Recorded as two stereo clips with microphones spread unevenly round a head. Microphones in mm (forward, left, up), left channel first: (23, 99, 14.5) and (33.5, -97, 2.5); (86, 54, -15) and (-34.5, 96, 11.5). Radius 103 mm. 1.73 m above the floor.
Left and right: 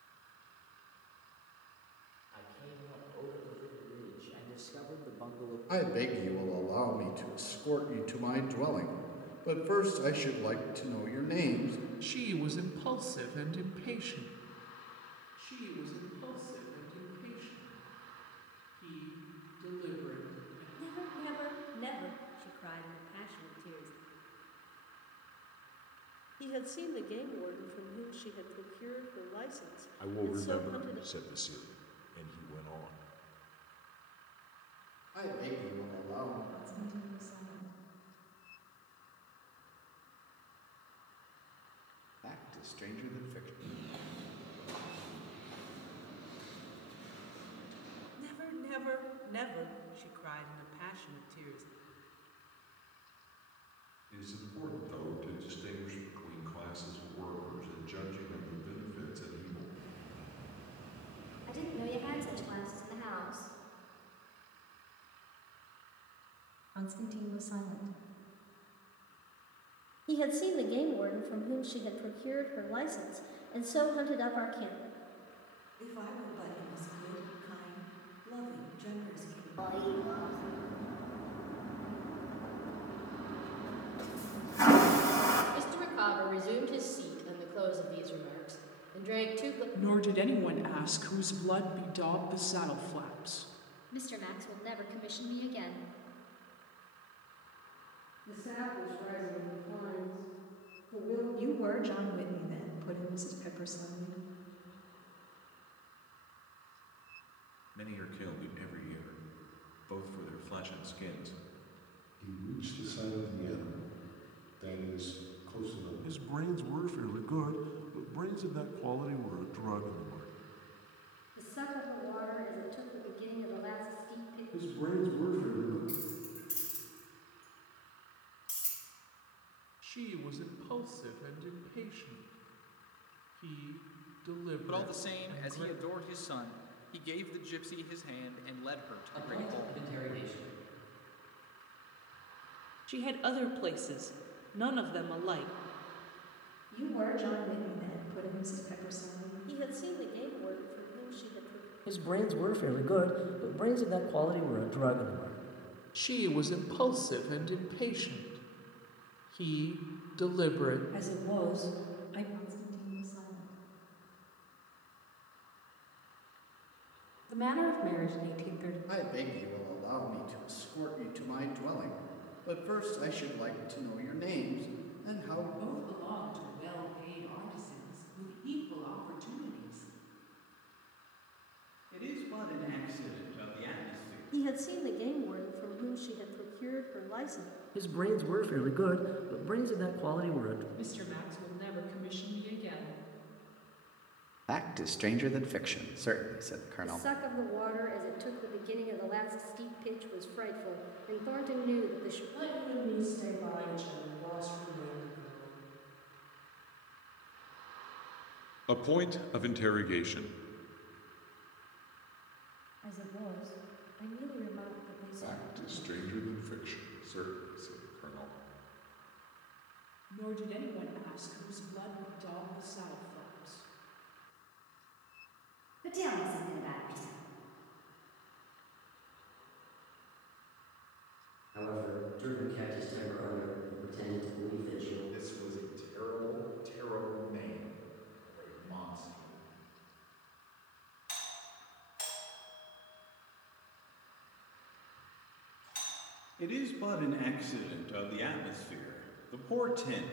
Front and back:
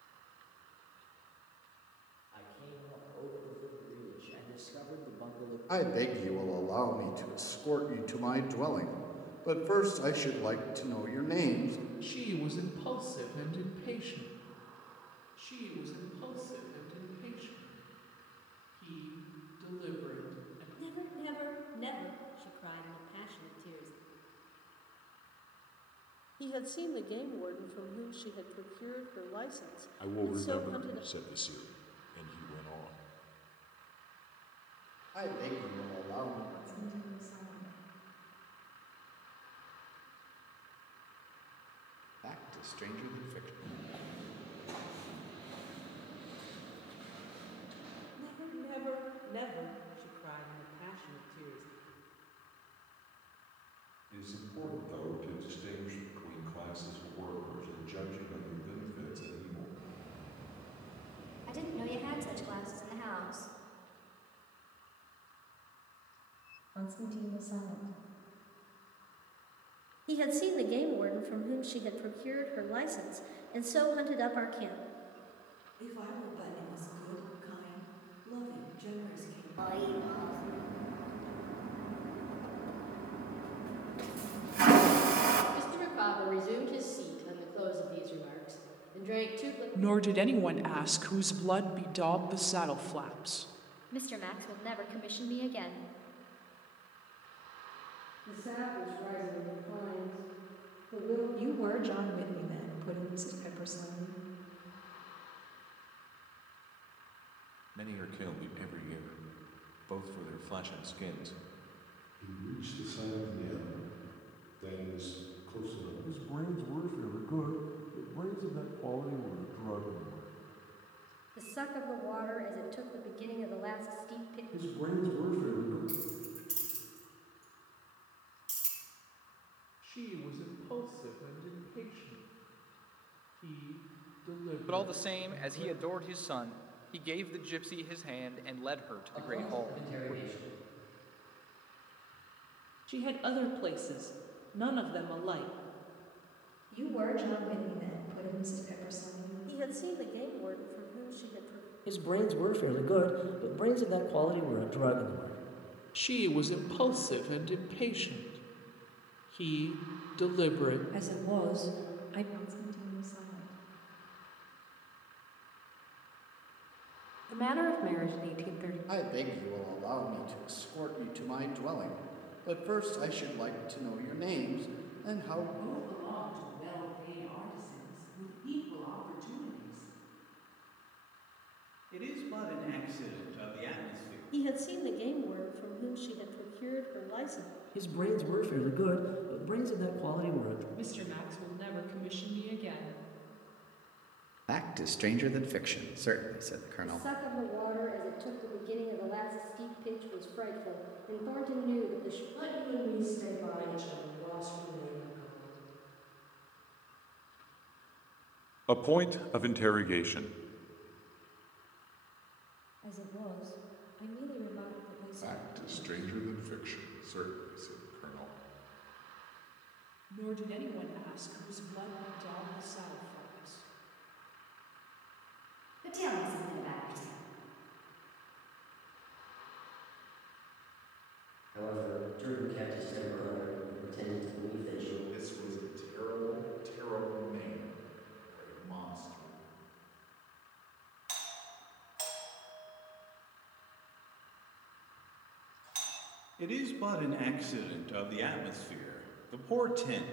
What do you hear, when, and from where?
2.3 s a man speaking: 160° right, 3.5 m; by 5.6 s 170° right, 0.7 m
5.7 s a man speaking: 50° left, 1.3 m
12.0 s a woman speaking: 75° right, 0.7 m
15.4 s a woman speaking: 130° left, 3.5 m
20.8 s a woman speaking: 30° left, 2 m
26.4 s a woman speaking: 40° left, 0.8 m
30.0 s a man speaking: 30° left, 0.7 m
35.1 s a man speaking: 95° left, 3 m
36.5 s a woman speaking: 150° right, 3 m
42.2 s a man speaking: 150° left, 1.2 m
43.6 s footsteps: 130° right, 2 m; by 48.1 s 140° left, 3.5 m
48.2 s a woman speaking: 130° right, 0.9 m
54.1 s a man speaking: 175° right, 3.5 m
59.8 s a bird: 135° right, 4 m
61.5 s a woman speaking: 90° left, 2.5 m
66.8 s a woman speaking: 135° right, 1.7 m
70.1 s a woman speaking: 165° left, 0.9 m
75.8 s a woman speaking: straight behind, 3 m
79.6 s a toilet flushing: 170° left, 0.9 m
85.5 s a woman speaking: 150° right, 1.5 m
89.8 s a woman speaking: 75° left, 0.8 m
93.9 s a woman speaking: 65° left, 1.1 m
98.3 s a woman speaking: 120° left, 4 m
101.3 s a woman speaking: 125° left, 2.5 m
107.8 s a man speaking: 115° left, 1.2 m
112.2 s a man speaking: 155° right, 3 m
116.0 s a man speaking: 100° right, 0.7 m
121.4 s a woman speaking: 75° left, 1.4 m
124.5 s a man speaking: 160° left, 1.9 m
125.9 s keys jangling: 135° left, 3.5 m
129.8 s a woman speaking: 115° right, 0.7 m
134.7 s a man speaking: 85° left, 0.6 m
139.1 s a man speaking: 150° right, 4 m
142.9 s a woman speaking: 150° right, 0.7 m
146.7 s a woman speaking: 165° left, 4 m
149.5 s a woman speaking: 90° left, 1.9 m
151.9 s a man speaking: 25° left, 0.9 m
155.9 s a woman speaking: 25° left, 0.7 m
160.9 s a woman speaking: 155° left, 1.4 m
162.3 s a woman speaking: 100° left, 2.5 m
167.3 s a woman speaking: 60° left, 1.6 m
168.9 s a man speaking: 120° left, 1.3 m
175.6 s a woman speaking: 140° right, 4 m
181.9 s a man speaking: 160° left, 3 m
184.3 s a woman speaking: 20° left, 1.1 m
187.8 s a man speaking: 15° left, 1.1 m
190.7 s a woman speaking: 130° left, 2 m
194.5 s a man speaking: 175° right, 0.5 m
196.8 s a woman speaking: 140° right, 0.8 m
202.3 s a woman speaking: 155° right, 4 m
208.7 s a man speaking: 55° left, 0.5 m
212.8 s a woman speaking: 35° left, 1.4 m
215.2 s a man speaking: 160° left, 1.6 m
220.1 s a woman speaking: 140° left, 2.5 m
225.8 s a woman speaking: 145° left, 2.5 m
231.5 s a man speaking: 165° left, 4.5 m
235.1 s a man speaking: 125° left, 5 m
241.1 s a doorbell: 145° left, 4 m
246.4 s a man speaking: 150° left, 1.1 m